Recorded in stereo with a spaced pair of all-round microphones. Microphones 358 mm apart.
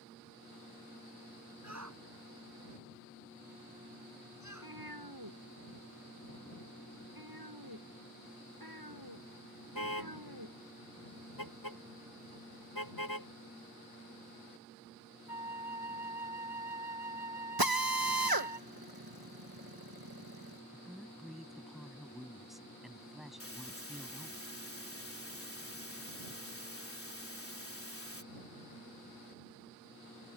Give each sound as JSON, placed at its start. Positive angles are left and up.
{"t": 1.6, "sound": "a shout", "side_deg": -50}
{"t": 4.5, "sound": "a cat meowing", "side_deg": -80}
{"t": 9.8, "sound": "a car horn", "side_deg": 70}
{"t": 15.3, "sound": "a flute", "side_deg": 65}
{"t": 17.6, "sound": "a drill", "side_deg": -80}
{"t": 20.7, "sound": "a woman speaking", "side_deg": 0}
{"t": 23.4, "sound": "a hiss", "side_deg": 40}